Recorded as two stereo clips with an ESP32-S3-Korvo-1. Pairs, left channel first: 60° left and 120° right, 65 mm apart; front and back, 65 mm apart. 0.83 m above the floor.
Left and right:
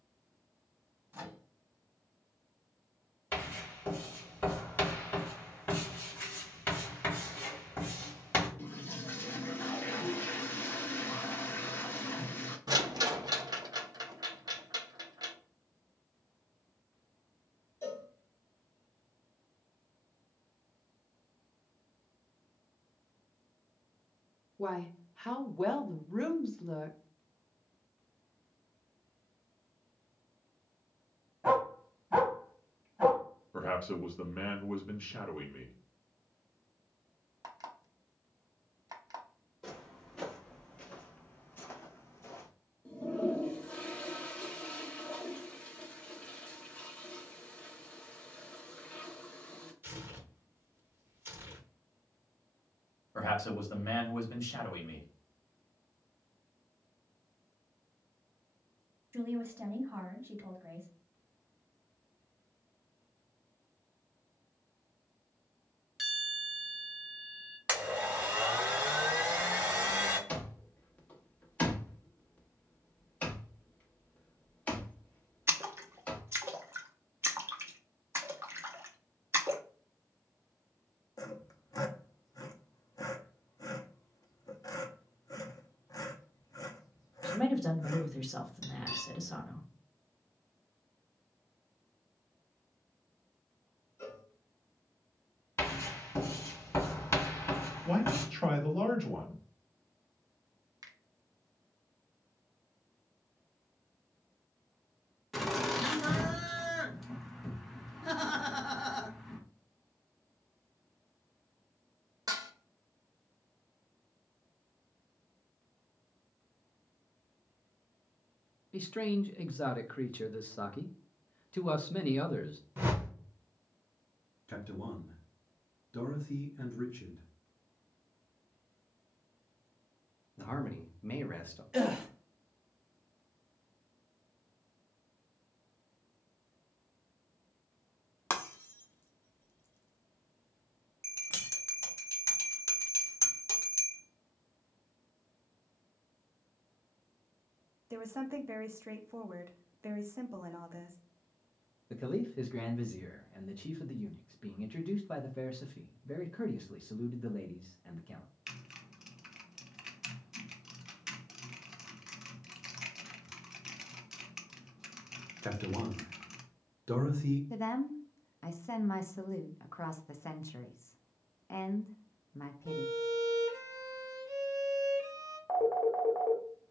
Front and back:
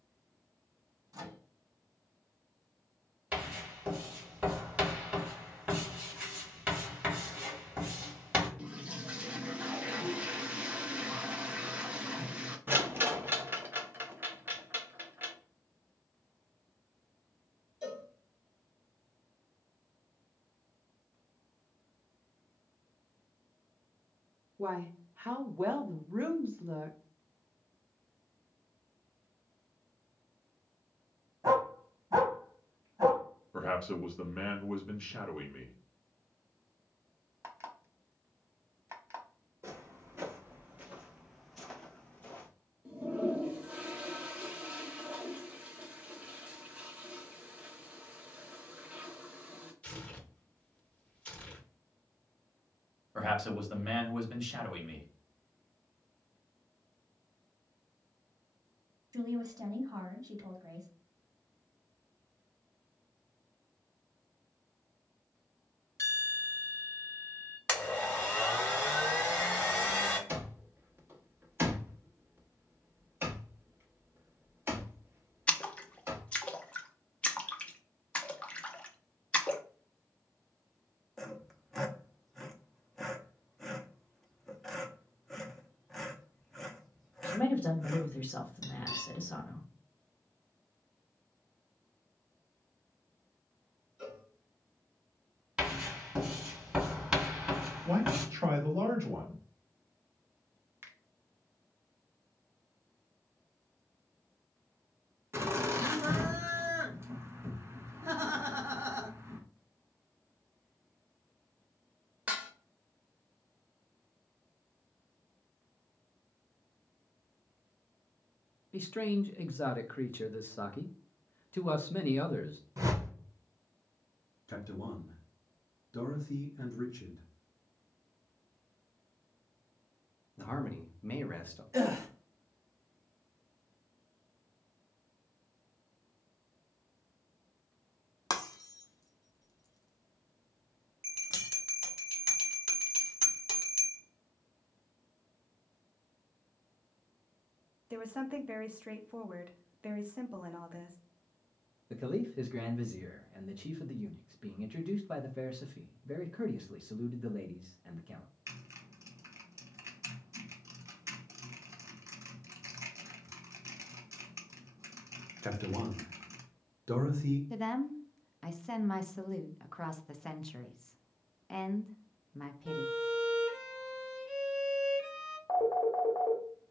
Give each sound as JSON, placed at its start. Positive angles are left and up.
{"t": 1.1, "sound": "a microwave", "azimuth_deg": -170, "distance_m": 1.3}
{"t": 3.3, "sound": "writing", "azimuth_deg": 115, "distance_m": 1.7}
{"t": 8.6, "sound": "a toilet flushing", "azimuth_deg": 115, "distance_m": 0.5}
{"t": 12.7, "sound": "a rattle", "azimuth_deg": -125, "distance_m": 0.6}
{"t": 17.8, "sound": "a cowbell", "azimuth_deg": 100, "distance_m": 1.6}
{"t": 24.6, "sound": "a woman speaking", "azimuth_deg": 140, "distance_m": 0.6}
{"t": 31.4, "sound": "a dog barking", "azimuth_deg": 165, "distance_m": 1.6}
{"t": 33.5, "sound": "a man speaking", "azimuth_deg": 45, "distance_m": 0.7}
{"t": 37.4, "sound": "an alarm clock", "azimuth_deg": -130, "distance_m": 0.8}
{"t": 39.6, "sound": "footsteps", "azimuth_deg": 150, "distance_m": 1.4}
{"t": 42.9, "sound": "a toilet flushing", "azimuth_deg": 125, "distance_m": 0.7}
{"t": 49.8, "sound": "tearing paper", "azimuth_deg": -70, "distance_m": 0.8}
{"t": 53.1, "sound": "a man speaking", "azimuth_deg": 100, "distance_m": 1.2}
{"t": 59.1, "sound": "a woman speaking", "azimuth_deg": -170, "distance_m": 1.1}
{"t": 66.0, "sound": "a bell", "azimuth_deg": -35, "distance_m": 1.0}
{"t": 67.7, "sound": "a blender", "azimuth_deg": -60, "distance_m": 1.2}
{"t": 70.3, "sound": "an alarm clock", "azimuth_deg": 130, "distance_m": 1.0}
{"t": 75.5, "sound": "a splash", "azimuth_deg": -70, "distance_m": 0.5}
{"t": 81.2, "sound": "sawing", "azimuth_deg": 85, "distance_m": 0.6}
{"t": 87.2, "sound": "a man speaking", "azimuth_deg": -25, "distance_m": 1.0}
{"t": 88.6, "sound": "cutlery clinking", "azimuth_deg": 25, "distance_m": 0.7}
{"t": 94.0, "sound": "a cowbell", "azimuth_deg": 105, "distance_m": 1.9}
{"t": 95.6, "sound": "writing", "azimuth_deg": 105, "distance_m": 1.7}
{"t": 97.8, "sound": "a man speaking", "azimuth_deg": 150, "distance_m": 1.5}
{"t": 100.8, "sound": "a finger snap", "azimuth_deg": -125, "distance_m": 0.8}
{"t": 105.3, "sound": "laughter", "azimuth_deg": 150, "distance_m": 1.0}
{"t": 112.3, "sound": "dishes clattering", "azimuth_deg": -110, "distance_m": 0.7}
{"t": 118.7, "sound": "a man speaking", "azimuth_deg": 20, "distance_m": 0.5}
{"t": 122.8, "sound": "a whoosh", "azimuth_deg": -170, "distance_m": 0.9}
{"t": 124.5, "sound": "a man speaking", "azimuth_deg": 5, "distance_m": 1.3}
{"t": 130.4, "sound": "a man speaking", "azimuth_deg": 30, "distance_m": 0.6}
{"t": 131.7, "sound": "a gasp", "azimuth_deg": 165, "distance_m": 0.8}
{"t": 138.3, "sound": "breaking glass", "azimuth_deg": 10, "distance_m": 0.6}
{"t": 141.0, "sound": "a bell", "azimuth_deg": 105, "distance_m": 1.5}
{"t": 147.9, "sound": "a woman speaking", "azimuth_deg": -125, "distance_m": 0.6}
{"t": 151.9, "sound": "a man speaking", "azimuth_deg": 120, "distance_m": 0.5}
{"t": 158.5, "sound": "typing on a keyboard", "azimuth_deg": 160, "distance_m": 0.6}
{"t": 165.4, "sound": "a man speaking", "azimuth_deg": -155, "distance_m": 0.8}
{"t": 167.5, "sound": "a woman speaking", "azimuth_deg": 80, "distance_m": 0.5}
{"t": 172.7, "sound": "a violin", "azimuth_deg": -100, "distance_m": 0.7}
{"t": 175.5, "sound": "a phone ringing", "azimuth_deg": 5, "distance_m": 1.0}